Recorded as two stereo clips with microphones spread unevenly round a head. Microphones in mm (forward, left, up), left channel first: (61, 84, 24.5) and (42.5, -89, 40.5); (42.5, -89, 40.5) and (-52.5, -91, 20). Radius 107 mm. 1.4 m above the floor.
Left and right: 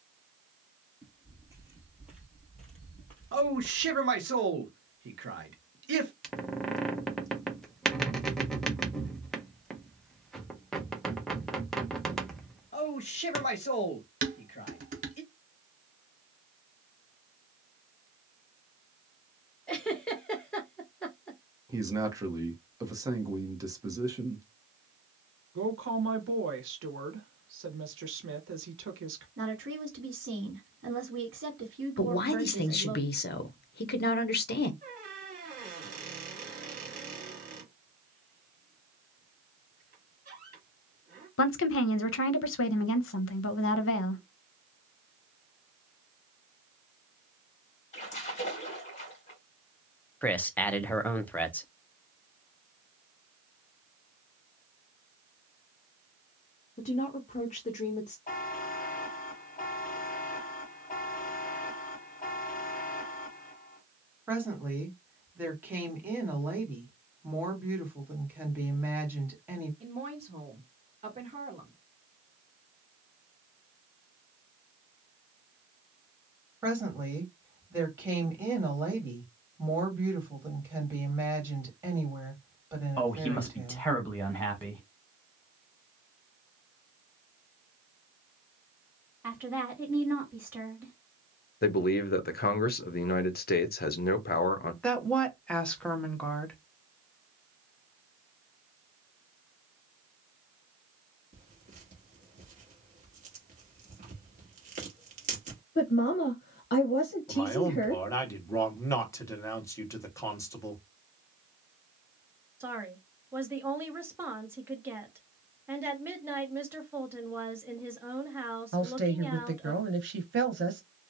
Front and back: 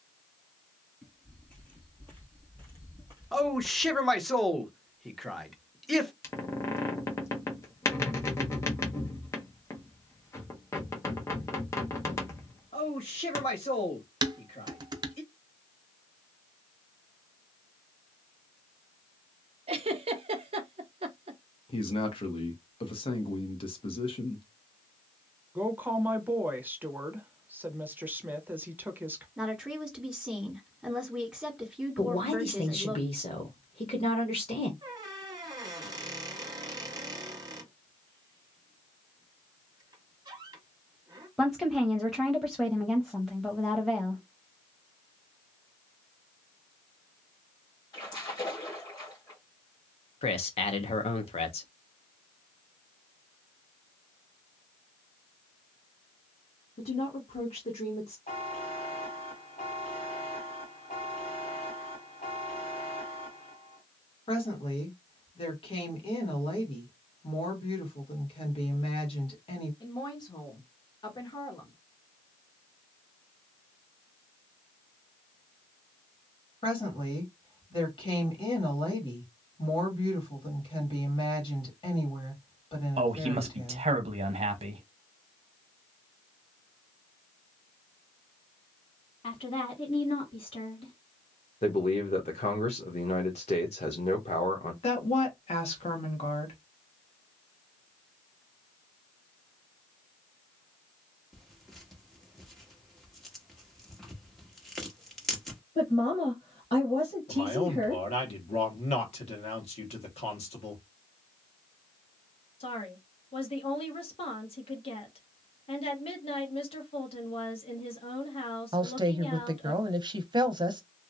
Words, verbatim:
"Oh, shiver my soul!" he cried. "If... Oh, shiver my soul!" he cried. He is naturally of a sanguine disposition. "Go call my boy, steward," said Mister Smith as he took his... Not a tree was to be seen, unless we except a few dwarf birches. But why these things should be so, he could not understand. Blunt's companions were trying to persuade him against something, but without avail. Pris added her own threats. But do not reproach the dream it's... Presently, there came in a lady, more beautiful than can be imagined any... In Moinsholm, up in Haarlem. Presently, there came in a lady, more beautiful than can be imagined anywhere but in a Oh, he must tale. Be terribly unhappy. After that, it need not be stirred. They believe that the Congress of the United States has no power on... That what? Asked Ermengarde. But, Mama, I wasn't teasing her. For my own her. part, I did wrong not to denounce you to the constable. Sorry, was the only response he could get. And at midnight, Mister Fulton was in his own house. I'll stay here with the girl, and if she fails us...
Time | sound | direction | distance
1.0 | footsteps | 60° right | 1.7 m
3.3 | a man speaking | 85° right | 1.0 m
6.2 | a squeak | 10° right | 0.6 m
12.7 | a man speaking | 30° left | 1.6 m
14.2 | dishes clattering | 135° right | 0.6 m
19.7 | a giggle | 175° left | 0.5 m
21.7 | a man speaking | 25° right | 1.1 m
25.6 | a woman speaking | 105° right | 0.9 m
29.4 | a woman speaking | 100° right | 1.4 m
32.0 | a man speaking | 55° left | 0.7 m
34.8 | a squeak | 130° right | 1.1 m
41.4 | a woman speaking | 90° left | 0.6 m
47.9 | a splash | 40° left | 1.4 m
50.2 | a man speaking | straight ahead | 0.6 m
56.8 | a woman speaking | 35° left | 0.7 m
58.3 | a buzzer | 40° left | 0.8 m
64.3 | a woman speaking | 15° right | 1.6 m
69.8 | a woman speaking | 40° right | 1.2 m
76.6 | a woman speaking | 20° right | 1.8 m
83.0 | a man speaking | 165° left | 0.9 m
89.2 | a woman speaking | 20° right | 2 m
91.6 | a man speaking | 50° left | 0.6 m
94.8 | a woman speaking | straight ahead | 1.1 m
101.3 | tearing paper | 75° right | 1.1 m
105.8 | a woman speaking | 55° left | 0.9 m
107.3 | a man speaking | 10° left | 1.2 m
112.6 | a woman speaking | 20° right | 1.2 m
118.7 | a woman speaking | 135° right | 0.9 m